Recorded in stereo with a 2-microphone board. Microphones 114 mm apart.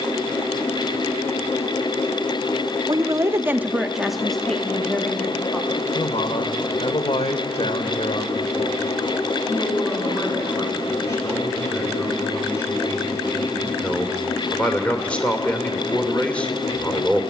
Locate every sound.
2.9 s a woman speaking: 30° right (ahead or behind), 0.8 m; by 5.8 s 20° left (ahead or behind), 1.6 m
6.0 s a man speaking: 60° left (ahead or behind), 2 m
9.5 s a man speaking: 25° left (ahead or behind), 7.5 m
13.8 s a man speaking: 10° left (ahead or behind), 2.5 m